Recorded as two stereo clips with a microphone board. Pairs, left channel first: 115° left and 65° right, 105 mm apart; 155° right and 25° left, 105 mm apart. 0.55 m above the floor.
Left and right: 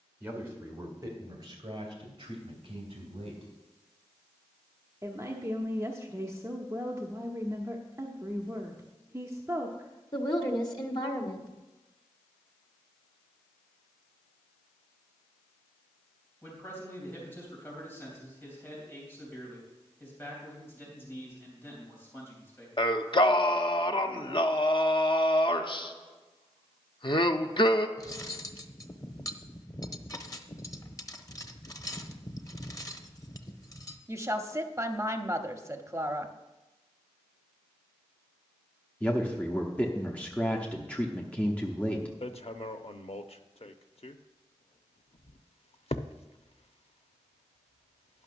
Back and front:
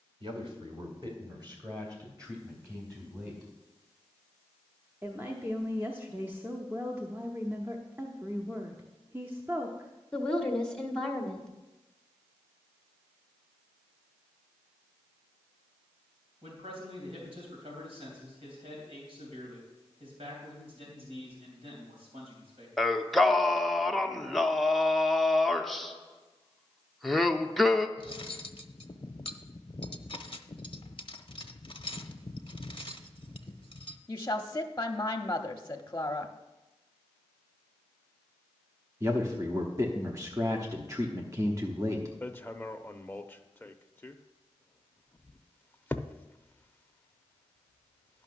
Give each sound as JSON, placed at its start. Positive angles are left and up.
{"t": 0.2, "sound": "a man speaking", "azimuth_deg": 5, "distance_m": 2.0}
{"t": 5.0, "sound": "a woman speaking", "azimuth_deg": -30, "distance_m": 0.8}
{"t": 10.1, "sound": "a woman speaking", "azimuth_deg": 125, "distance_m": 1.4}
{"t": 16.4, "sound": "a man speaking", "azimuth_deg": 45, "distance_m": 3.0}
{"t": 22.8, "sound": "singing", "azimuth_deg": 115, "distance_m": 0.6}
{"t": 28.0, "sound": "cutlery clinking", "azimuth_deg": 170, "distance_m": 0.7}
{"t": 34.1, "sound": "a woman speaking", "azimuth_deg": -110, "distance_m": 0.7}
{"t": 39.0, "sound": "a man speaking", "azimuth_deg": 45, "distance_m": 0.9}
{"t": 42.2, "sound": "hammering", "azimuth_deg": 130, "distance_m": 0.5}